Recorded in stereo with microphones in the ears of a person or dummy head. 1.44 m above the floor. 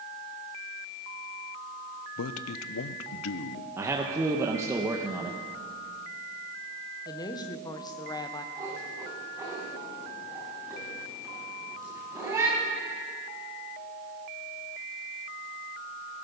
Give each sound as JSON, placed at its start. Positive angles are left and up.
{"t": 2.2, "sound": "a man speaking", "side_deg": 90, "distance_m": 0.7}
{"t": 3.8, "sound": "a man speaking", "side_deg": -10, "distance_m": 1.0}
{"t": 7.0, "sound": "a woman speaking", "side_deg": 15, "distance_m": 1.0}
{"t": 8.6, "sound": "a cat meowing", "side_deg": -20, "distance_m": 3.5}